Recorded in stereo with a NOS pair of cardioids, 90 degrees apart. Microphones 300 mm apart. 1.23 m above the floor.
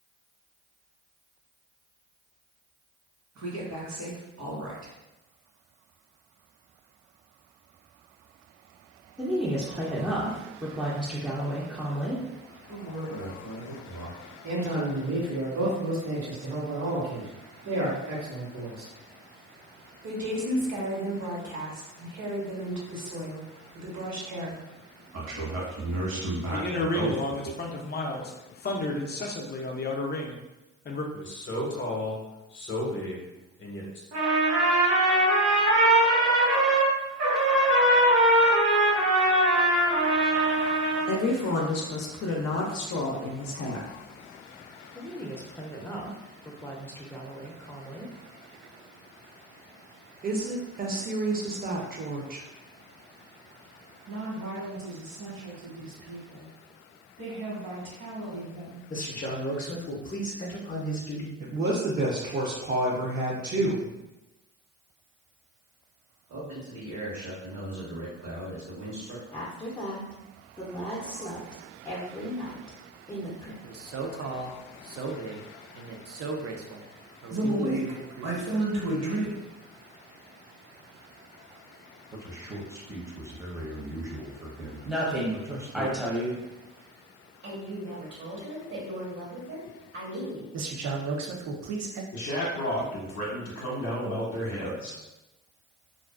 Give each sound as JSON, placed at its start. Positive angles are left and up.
{"t": 3.4, "sound": "a woman speaking", "azimuth_deg": -60, "distance_m": 1.4}
{"t": 9.2, "sound": "a woman speaking", "azimuth_deg": 0, "distance_m": 0.5}
{"t": 12.7, "sound": "a man speaking", "azimuth_deg": -70, "distance_m": 1.2}
{"t": 14.4, "sound": "a man speaking", "azimuth_deg": -60, "distance_m": 1.3}
{"t": 20.0, "sound": "a woman speaking", "azimuth_deg": -65, "distance_m": 1.1}
{"t": 25.1, "sound": "a man speaking", "azimuth_deg": -60, "distance_m": 1.2}
{"t": 26.5, "sound": "a man speaking", "azimuth_deg": 35, "distance_m": 0.5}
{"t": 31.1, "sound": "a man speaking", "azimuth_deg": 40, "distance_m": 0.8}
{"t": 34.1, "sound": "a trumpet", "azimuth_deg": -65, "distance_m": 1.3}
{"t": 41.1, "sound": "a woman speaking", "azimuth_deg": 60, "distance_m": 0.5}
{"t": 45.0, "sound": "a woman speaking", "azimuth_deg": 5, "distance_m": 0.6}
{"t": 50.2, "sound": "a woman speaking", "azimuth_deg": -30, "distance_m": 0.7}
{"t": 54.1, "sound": "a woman speaking", "azimuth_deg": -60, "distance_m": 1.3}
{"t": 58.9, "sound": "a man speaking", "azimuth_deg": 30, "distance_m": 0.6}
{"t": 61.4, "sound": "a man speaking", "azimuth_deg": -30, "distance_m": 0.5}
{"t": 66.3, "sound": "a man speaking", "azimuth_deg": -70, "distance_m": 1.1}
{"t": 69.3, "sound": "a woman speaking", "azimuth_deg": 15, "distance_m": 0.6}
{"t": 73.6, "sound": "a man speaking", "azimuth_deg": -55, "distance_m": 0.6}
{"t": 77.3, "sound": "a man speaking", "azimuth_deg": -65, "distance_m": 1.1}
{"t": 82.1, "sound": "a man speaking", "azimuth_deg": -10, "distance_m": 0.7}
{"t": 84.8, "sound": "a woman speaking", "azimuth_deg": 0, "distance_m": 0.7}
{"t": 87.4, "sound": "a woman speaking", "azimuth_deg": -65, "distance_m": 1.1}
{"t": 90.5, "sound": "a man speaking", "azimuth_deg": -65, "distance_m": 0.6}
{"t": 92.1, "sound": "a man speaking", "azimuth_deg": 55, "distance_m": 0.8}